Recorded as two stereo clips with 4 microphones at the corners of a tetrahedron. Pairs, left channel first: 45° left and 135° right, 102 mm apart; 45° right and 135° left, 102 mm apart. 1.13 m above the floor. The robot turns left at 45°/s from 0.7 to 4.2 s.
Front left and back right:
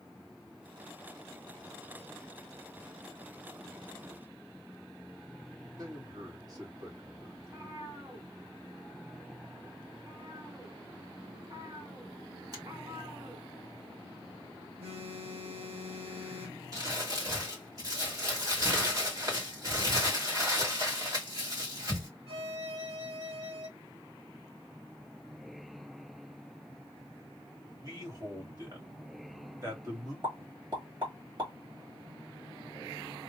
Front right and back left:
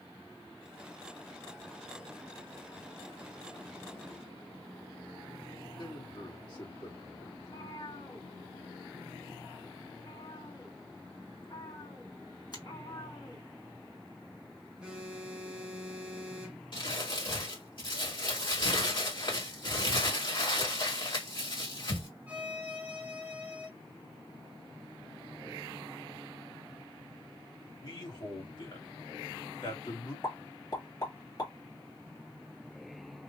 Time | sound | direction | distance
5.8 | a man speaking | 85° right | 2 m
7.4 | a cat meowing | 90° right | 2 m
12.5 | a finger snap | 85° right | 2.5 m
14.8 | a phone buzzing | 145° right | 1.3 m
16.7 | crumpling | 80° right | 2.5 m
22.3 | a violin | 150° right | 1.4 m
27.8 | a man speaking | 80° right | 2 m
30.2 | a pop | 95° right | 2 m